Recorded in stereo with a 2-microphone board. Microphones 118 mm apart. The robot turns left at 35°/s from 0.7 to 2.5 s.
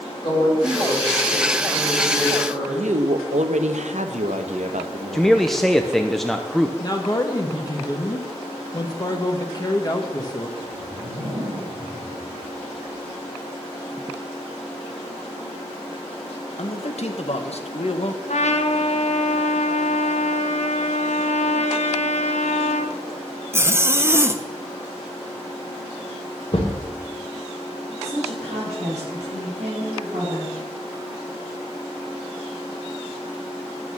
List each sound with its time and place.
0.2 s a woman speaking: 40° left, 6 m; by 2.9 s 25° right, 6 m
2.7 s a woman speaking: 85° right, 1.0 m
5.1 s a man speaking: 5° left (ahead or behind), 0.6 m
6.8 s a man speaking: 35° left (ahead or behind), 1.0 m
10.6 s a whoosh: 45° right (ahead or behind), 6 m
16.6 s a man speaking: 60° left (ahead or behind), 1.1 m
18.3 s a trumpet: 70° left (ahead or behind), 0.9 m
23.5 s a zipper: 20° right (ahead or behind), 0.7 m
26.5 s a thud: 55° left (ahead or behind), 1.6 m
28.0 s a woman speaking: 65° right (ahead or behind), 5 m